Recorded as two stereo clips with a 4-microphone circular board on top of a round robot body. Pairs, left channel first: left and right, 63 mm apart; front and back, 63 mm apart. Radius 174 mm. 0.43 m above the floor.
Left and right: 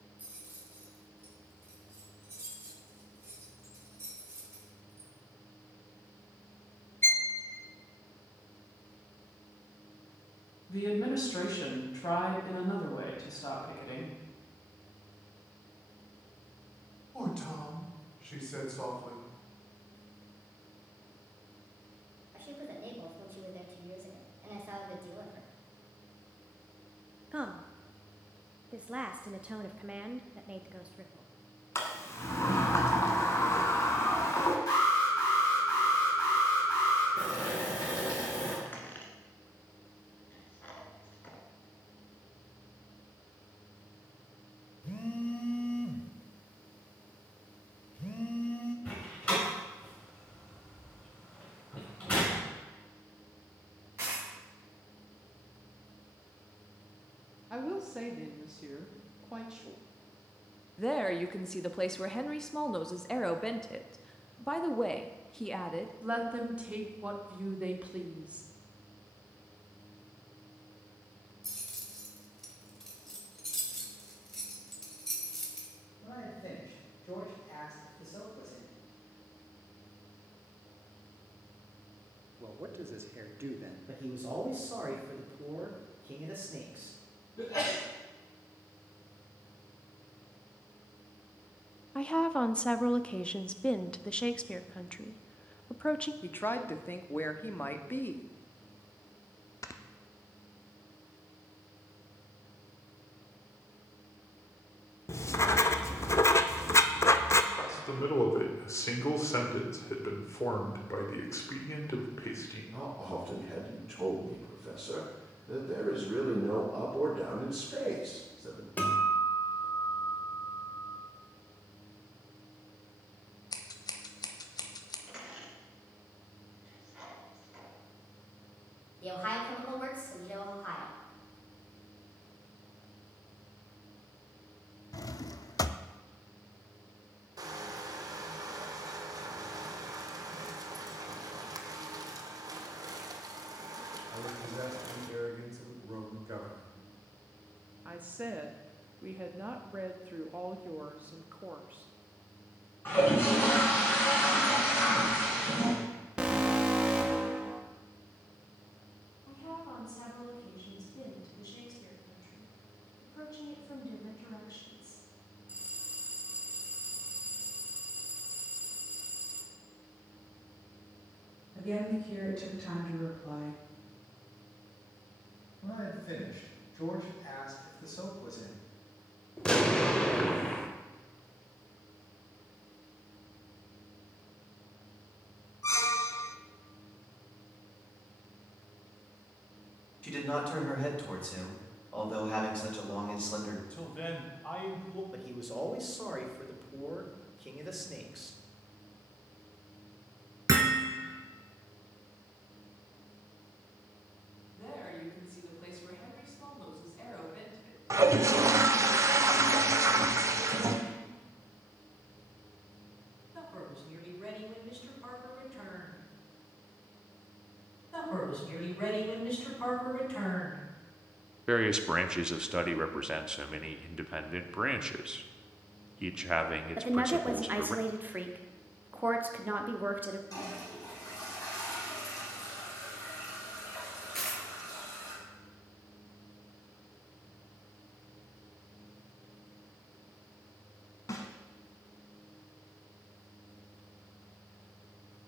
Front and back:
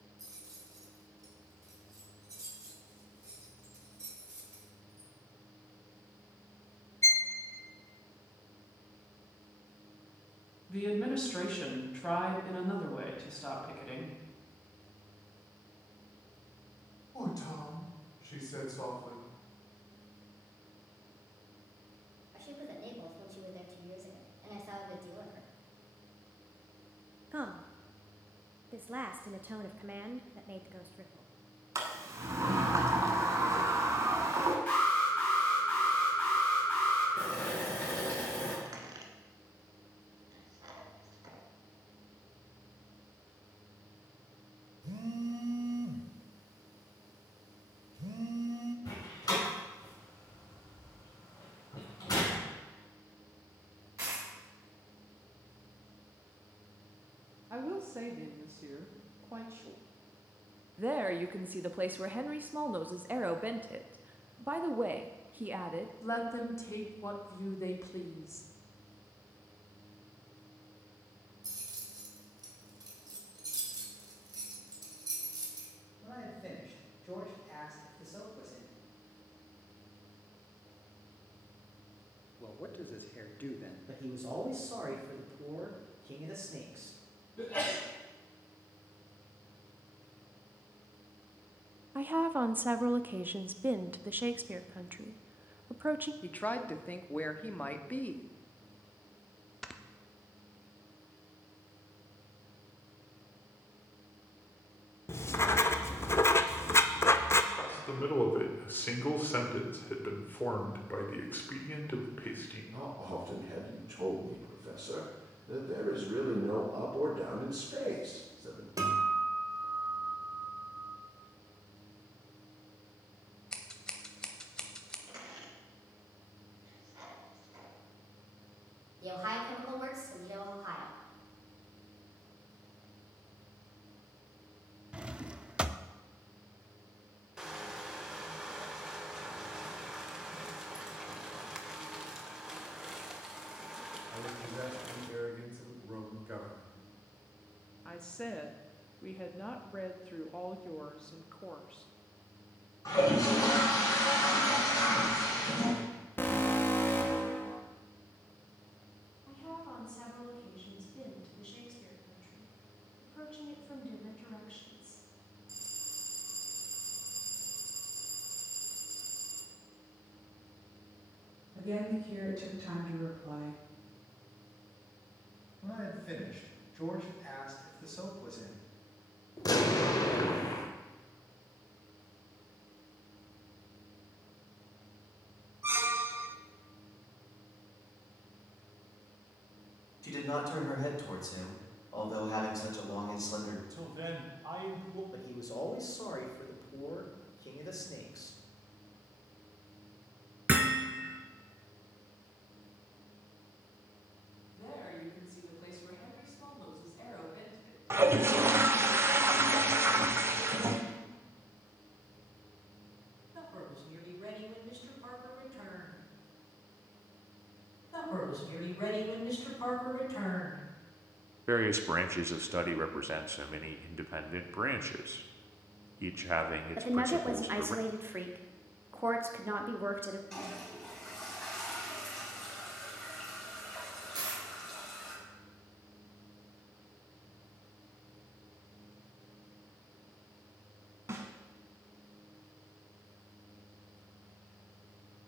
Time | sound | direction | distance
0.2 | keys jangling | 155° right | 2.5 m
7.0 | a violin | 40° left | 1.1 m
10.7 | a woman speaking | 75° left | 3.5 m
17.1 | a man speaking | 15° left | 4 m
22.3 | a woman speaking | 145° right | 3 m
27.3 | a woman speaking | 145° right | 0.9 m
31.8 | a sliding door | 135° left | 1.1 m
34.7 | an alarm | 65° left | 5 m
37.2 | boiling | 60° left | 5 m
38.6 | a squeak | 150° left | 1.2 m
44.8 | a phone buzzing | 160° left | 0.9 m
48.9 | a door slam | 25° left | 6.5 m
54.0 | a dropped coin | 145° right | 5 m
57.5 | a woman speaking | 165° right | 1.2 m
60.8 | a woman speaking | 165° left | 0.9 m
66.0 | a woman speaking | 25° right | 2 m
71.4 | keys jangling | 175° left | 2.5 m
76.0 | a man speaking | 80° left | 4 m
82.4 | a man speaking | 55° right | 1.3 m
83.9 | a man speaking | 145° right | 2.5 m
87.4 | a sneeze | 60° left | 4 m
92.0 | a woman speaking | 150° left | 0.8 m
96.2 | a woman speaking | 50° left | 1.1 m
99.6 | snoring | 85° left | 1.0 m
105.1 | writing | 45° left | 0.7 m
107.5 | a man speaking | 55° left | 2 m
112.7 | a man speaking | 175° right | 4.5 m
118.8 | a guitar | 155° left | 1.9 m
123.5 | scissors | 80° left | 0.8 m
125.1 | a squeak | 170° right | 5 m
129.0 | a woman speaking | 155° left | 3.5 m
134.9 | a drawer | 105° left | 0.5 m
137.4 | crushing | 100° right | 1.5 m
144.1 | a man speaking | 120° right | 3.5 m
147.8 | a woman speaking | 65° right | 1.1 m
152.8 | a toilet flushing | 35° left | 3.5 m
156.2 | an alarm | 25° right | 1.8 m
159.3 | a woman speaking | 75° left | 4 m
165.5 | a bell | 155° right | 1.4 m
171.6 | a woman speaking | 165° left | 4 m
175.6 | a man speaking | 75° left | 3.5 m
179.4 | an explosion | 15° left | 1.3 m
185.6 | a squeak | 125° left | 0.8 m
190.0 | a man speaking | 20° left | 3.5 m
193.7 | a man speaking | 160° left | 2.5 m
195.1 | a man speaking | straight ahead | 2.5 m
200.5 | hammering | 120° right | 4.5 m
204.6 | a woman speaking | 25° left | 5 m
207.9 | a toilet flushing | 130° right | 0.7 m
213.3 | a man speaking | 170° right | 6.5 m
217.9 | a man speaking | 25° left | 6.5 m
221.5 | a man speaking | 165° right | 1.2 m
226.8 | a woman speaking | 140° right | 1.4 m
230.3 | a toilet flushing | 80° left | 4 m
234.2 | a dropped coin | 175° left | 2.5 m
241.1 | a snare drum | 130° left | 1.0 m